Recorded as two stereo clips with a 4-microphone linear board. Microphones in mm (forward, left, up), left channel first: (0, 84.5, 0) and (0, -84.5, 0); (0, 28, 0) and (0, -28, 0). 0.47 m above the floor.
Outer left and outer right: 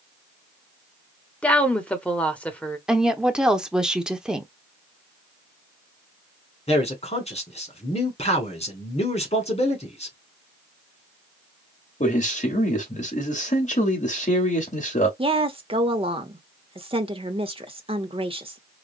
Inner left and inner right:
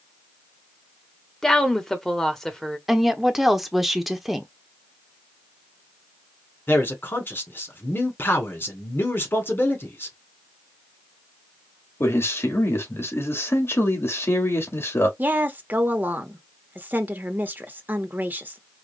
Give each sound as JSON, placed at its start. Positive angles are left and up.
{"t": 1.4, "sound": "a woman speaking", "side_deg": 5, "distance_m": 1.2}
{"t": 2.9, "sound": "a woman speaking", "side_deg": -5, "distance_m": 0.8}
{"t": 6.7, "sound": "a man speaking", "side_deg": 40, "distance_m": 1.7}
{"t": 12.0, "sound": "a man speaking", "side_deg": 45, "distance_m": 1.9}
{"t": 15.2, "sound": "a woman speaking", "side_deg": -35, "distance_m": 1.0}